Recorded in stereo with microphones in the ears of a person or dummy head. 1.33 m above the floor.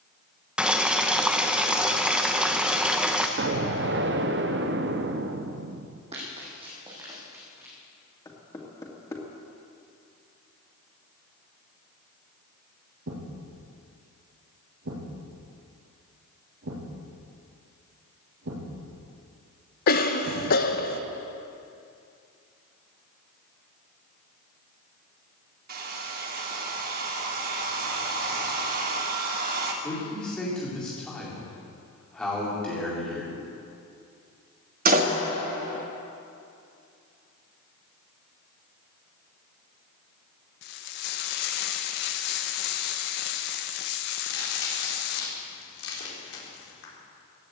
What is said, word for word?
Could he say to this tile, "How dare you?"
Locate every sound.
0.6 s boiling: 10° right (ahead or behind), 0.8 m
3.4 s an explosion: 60° right (ahead or behind), 0.8 m
6.1 s running footsteps: 35° right (ahead or behind), 3.5 m; by 7.8 s 15° right (ahead or behind), 4 m
8.2 s knocking: 20° left (ahead or behind), 2.5 m
13.1 s a thud: 70° right (ahead or behind), 3.5 m
19.9 s a cough: 50° left (ahead or behind), 0.8 m
25.7 s a hair dryer: 55° right (ahead or behind), 2 m
29.8 s a man speaking: 5° left (ahead or behind), 4 m
34.9 s a door slam: 50° right (ahead or behind), 1.8 m
40.6 s frying: 55° left (ahead or behind), 0.9 m
44.2 s a crack: 65° left (ahead or behind), 4 m